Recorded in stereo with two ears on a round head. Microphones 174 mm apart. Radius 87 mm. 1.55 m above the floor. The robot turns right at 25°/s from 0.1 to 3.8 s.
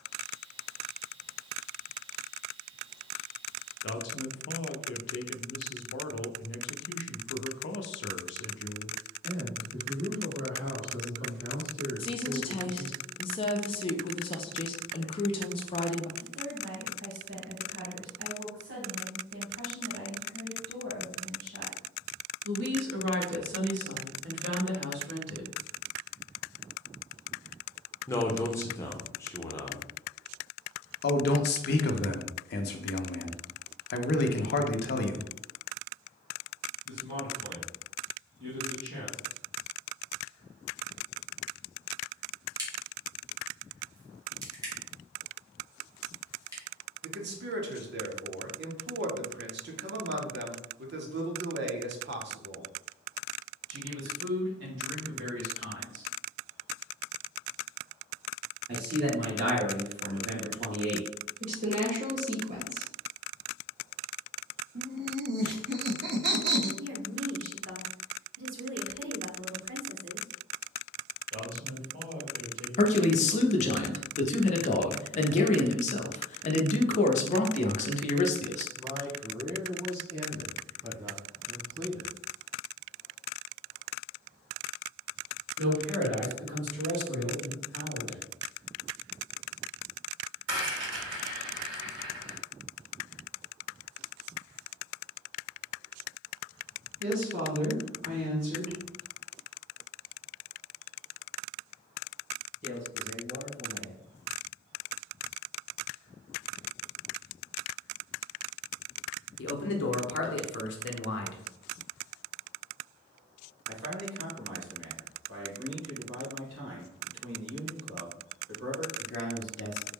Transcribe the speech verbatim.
Dodson had thought to have taken Missus Bartle in execution for her cause, sir, said Joe. And if the roof of our house doesn't come downstairs... Season to taste, and serve the soup with the sausages and croutons fried in... The third night I spent at the Cutters, I woke suddenly with the impression that I heard a door open and shut. Louise arrived at Sunnyside and found the house rented. No, don't sit down, she went on. Oh, don't speak of them, answered the young man. I really can hardly tell you. Miss Montclair, you have a chance. The conspirators, therefore, implored the prince to come among them with as little delay as possible. She gave us food and drink of various kinds. I see that in my diary for November twenty-eighth. It's the natural sequence. Dear me, she thought. It is really a pity about the little princesses. Hercules slew the giant, the two-headed dog, and Geryon himself, and in due course brought the oxen to Eurystheus. My career was ended, but not completed. No paradise becomes terrestrial in our day. Yes, Father, I answered. Yes, is a wonderful man. He opened the door partly at first, then wide. I finally compromised the matter by agreeing to divide my time between the Union Club, the Brother Grano's desk,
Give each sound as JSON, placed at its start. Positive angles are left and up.
{"t": 3.8, "sound": "a man speaking", "side_deg": 70, "distance_m": 0.6}
{"t": 9.2, "sound": "a man speaking", "side_deg": -70, "distance_m": 1.5}
{"t": 12.0, "sound": "a woman speaking", "side_deg": 30, "distance_m": 0.5}
{"t": 16.2, "sound": "a woman speaking", "side_deg": -80, "distance_m": 1.3}
{"t": 22.4, "sound": "a woman speaking", "side_deg": -70, "distance_m": 0.9}
{"t": 28.1, "sound": "a man speaking", "side_deg": 15, "distance_m": 0.6}
{"t": 31.0, "sound": "a man speaking", "side_deg": 60, "distance_m": 0.6}
{"t": 36.9, "sound": "a man speaking", "side_deg": -40, "distance_m": 2.0}
{"t": 42.6, "sound": "a crack", "side_deg": -20, "distance_m": 0.8}
{"t": 47.0, "sound": "a man speaking", "side_deg": -65, "distance_m": 0.7}
{"t": 53.7, "sound": "a man speaking", "side_deg": -75, "distance_m": 1.5}
{"t": 58.7, "sound": "a man speaking", "side_deg": -50, "distance_m": 1.4}
{"t": 61.4, "sound": "a woman speaking", "side_deg": -50, "distance_m": 0.9}
{"t": 64.8, "sound": "laughter", "side_deg": -60, "distance_m": 1.1}
{"t": 66.8, "sound": "a woman speaking", "side_deg": -80, "distance_m": 0.9}
{"t": 71.3, "sound": "a man speaking", "side_deg": -45, "distance_m": 1.9}
{"t": 72.8, "sound": "a man speaking", "side_deg": 40, "distance_m": 0.6}
{"t": 78.8, "sound": "a man speaking", "side_deg": -20, "distance_m": 1.2}
{"t": 85.6, "sound": "a man speaking", "side_deg": -65, "distance_m": 2.0}
{"t": 90.5, "sound": "a rattle", "side_deg": -70, "distance_m": 1.7}
{"t": 97.0, "sound": "a woman speaking", "side_deg": -40, "distance_m": 1.2}
{"t": 102.6, "sound": "a man speaking", "side_deg": -35, "distance_m": 1.7}
{"t": 109.4, "sound": "a man speaking", "side_deg": 65, "distance_m": 0.7}
{"t": 113.7, "sound": "a man speaking", "side_deg": -75, "distance_m": 1.7}
{"t": 119.0, "sound": "a man speaking", "side_deg": 70, "distance_m": 0.6}